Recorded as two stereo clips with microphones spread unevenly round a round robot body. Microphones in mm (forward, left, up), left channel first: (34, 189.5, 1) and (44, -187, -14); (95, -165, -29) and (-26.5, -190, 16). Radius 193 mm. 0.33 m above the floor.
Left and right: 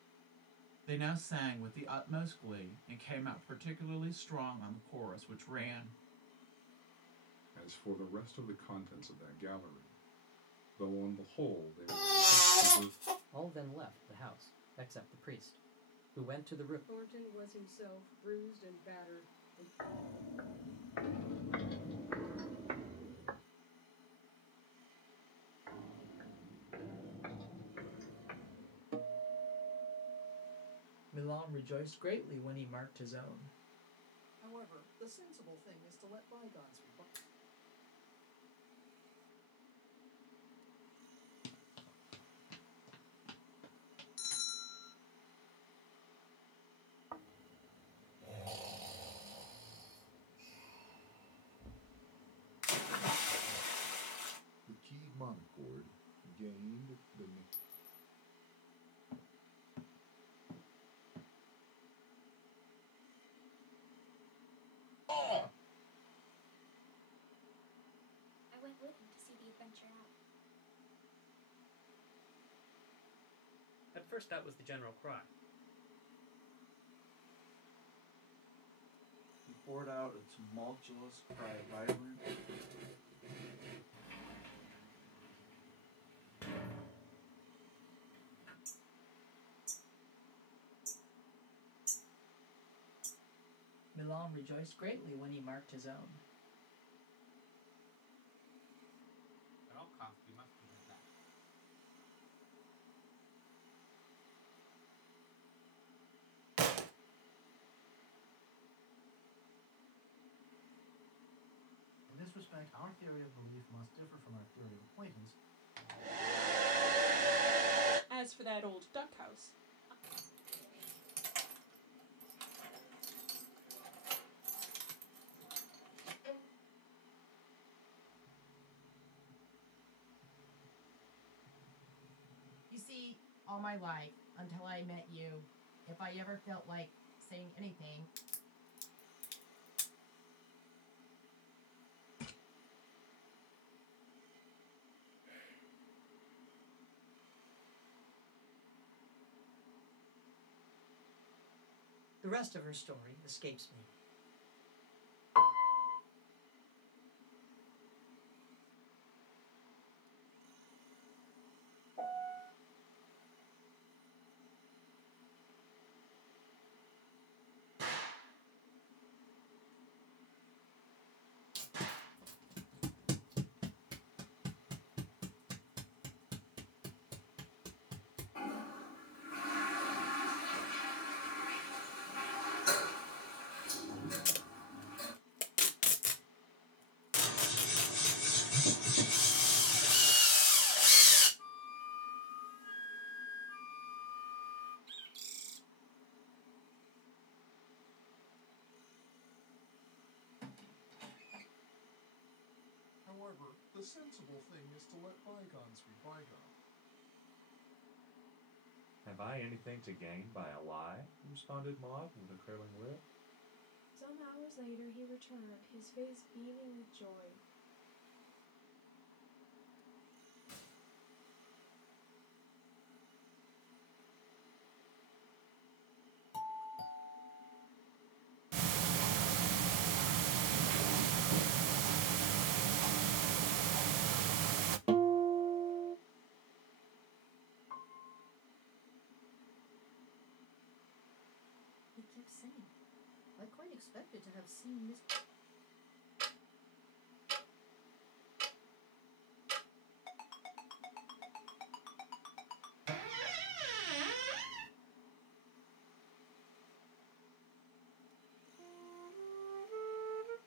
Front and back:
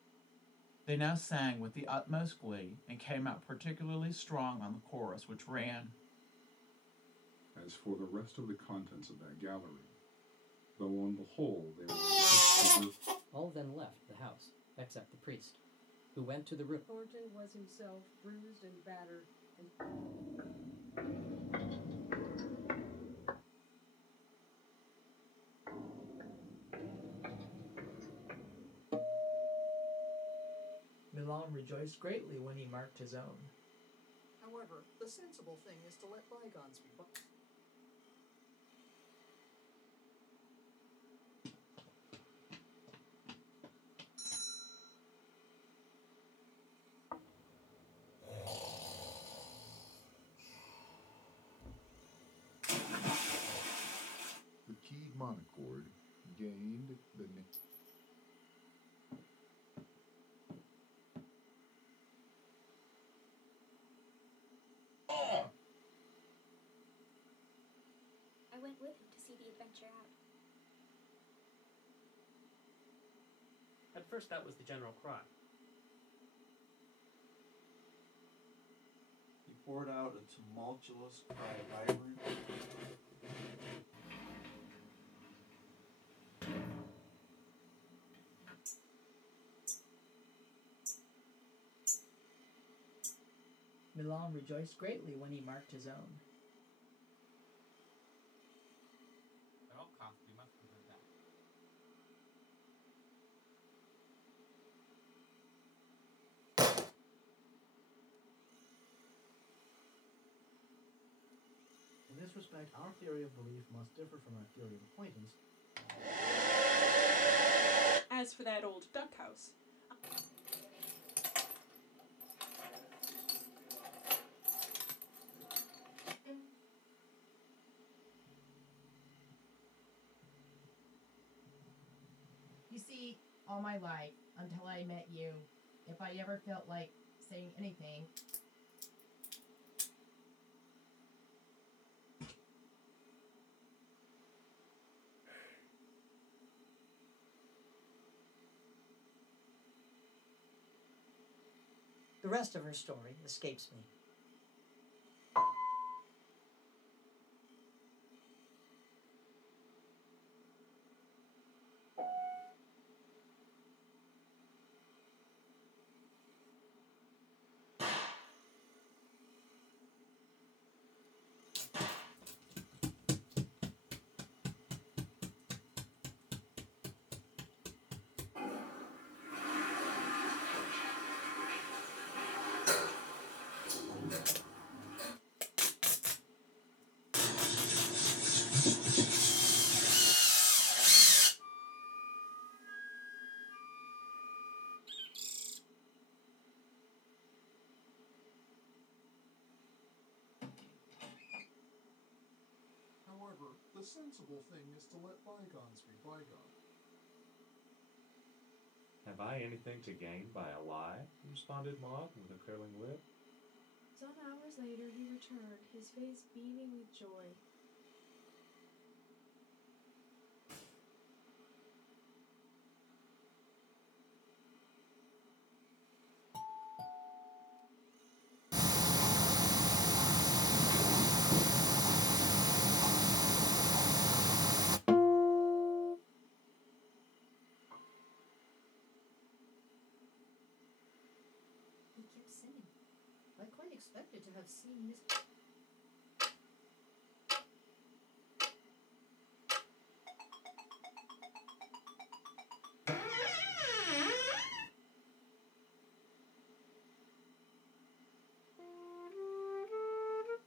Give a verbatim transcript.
They now sang with the utmost glee, and came out particularly strong on the chorus, which ran, "As for the rest of the contents of that gallery, though on the whole they were..." All then left the house, except the priest, who went to the roof. Thornton was himself bruised and battered. Milon rejoiced greatly when he marked his own. However, the sensible thing is to let bygones be bygones. The keyed monochord gained the name. I went with him to see the adventure out. At first that was the general cry. He poured out a tumultuous cry, vibrant. Milon rejoiced greatly when he marked his own. At all costs, we must prevent that. In this respect, our theory of belief must differ from our theory of acquaintance. As for that old duck house, you see, all my life, until I met you, if I ever felt like saying anything, the rest of her story escapes me. However, the sensible thing is to let bygones be bygones. Have I anything to gain by a lie? Responded Maud with a curling lip. Some hours later he returned, his face beaming with joy. He kept singing. I quite expected to have seen this.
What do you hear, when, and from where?
0.9 s a woman speaking: 55° right, 1.4 m
7.5 s a man speaking: 145° left, 1.2 m
11.9 s a baby crying: 160° left, 1.9 m
13.3 s a man speaking: 155° right, 0.9 m
16.9 s a woman speaking: 110° left, 0.9 m
19.8 s footsteps: 105° left, 1.2 m; by 23.4 s 25° right, 1.3 m
25.7 s footsteps: 120° right, 1.0 m; by 28.8 s 135° left, 1.3 m
28.9 s a guitar: 115° right, 0.6 m
31.1 s a man speaking: 100° left, 1.0 m
34.4 s a woman speaking: 40° right, 1.5 m
37.1 s a finger snap: 20° left, 0.7 m
41.5 s running footsteps: 105° left, 0.7 m; by 44.1 s 155° left, 1.7 m
44.2 s a bell: 135° left, 1.0 m
47.1 s snoring: 15° right, 1.1 m
52.6 s a splash: 135° left, 1.1 m
54.7 s a man speaking: 55° right, 0.8 m
57.5 s a clink: 105° left, 0.9 m
59.1 s footsteps: 100° left, 0.8 m; by 61.3 s 160° right, 0.8 m
65.1 s a shout: 160° left, 1.1 m
68.5 s a woman speaking: 115° right, 1.8 m
73.9 s a man speaking: 35° left, 1.2 m
79.5 s a man speaking: straight behind, 1.7 m
81.3 s cutlery clinking: 40° right, 0.7 m
83.9 s a sliding door: 10° left, 1.1 m
88.7 s hammering: 175° right, 1.5 m
93.9 s a man speaking: 110° left, 1.4 m
99.7 s a man speaking: 125° left, 2 m
106.6 s a thud: 95° right, 0.7 m
112.1 s a man speaking: 135° left, 2 m
115.8 s a hair dryer: 160° right, 0.6 m
118.1 s a woman speaking: 15° right, 1.2 m
120.0 s keys jangling: 75° right, 1.2 m
126.2 s a violin: 105° left, 0.6 m
128.1 s a phone buzzing: 140° right, 1.1 m
132.7 s a woman speaking: 100° left, 2.5 m
138.2 s a crack: 95° left, 1.7 m
142.2 s a splash: 85° left, 0.9 m
145.2 s whispering: 80° right, 0.9 m
152.2 s a man speaking: 95° right, 1.4 m
155.3 s a piano: 70° left, 0.8 m
162.0 s a piano: 165° left, 1.9 m
167.8 s a gunshot: 135° right, 1.9 m
171.6 s tape being pulled: 150° right, 1.1 m
178.3 s a toilet flushing: 160° left, 1.5 m
184.1 s tape being pulled: 65° left, 0.5 m
187.1 s scissors: 135° left, 2.0 m
189.1 s a drill: 95° left, 1.7 m
191.4 s a flute: 105° left, 1.3 m
194.9 s a bird: 120° right, 0.5 m
200.4 s a squeak: 10° right, 1.4 m
203.1 s a woman speaking: 110° left, 2 m
209.1 s a man speaking: 165° right, 1.1 m
214.0 s a woman speaking: 155° left, 1.8 m
220.5 s a gunshot: 150° left, 1.6 m
226.3 s a doorbell: 115° left, 1.6 m
228.5 s ticking: 105° right, 0.5 m
234.9 s a guitar: 50° right, 0.6 m
237.7 s a piano: 95° left, 1.7 m
242.0 s a woman speaking: straight behind, 1.5 m
245.1 s ticking: 100° right, 1.1 m
250.1 s a ringtone: 100° left, 1.5 m
252.9 s a squeak: 65° right, 1.0 m
258.6 s a flute: 65° right, 0.6 m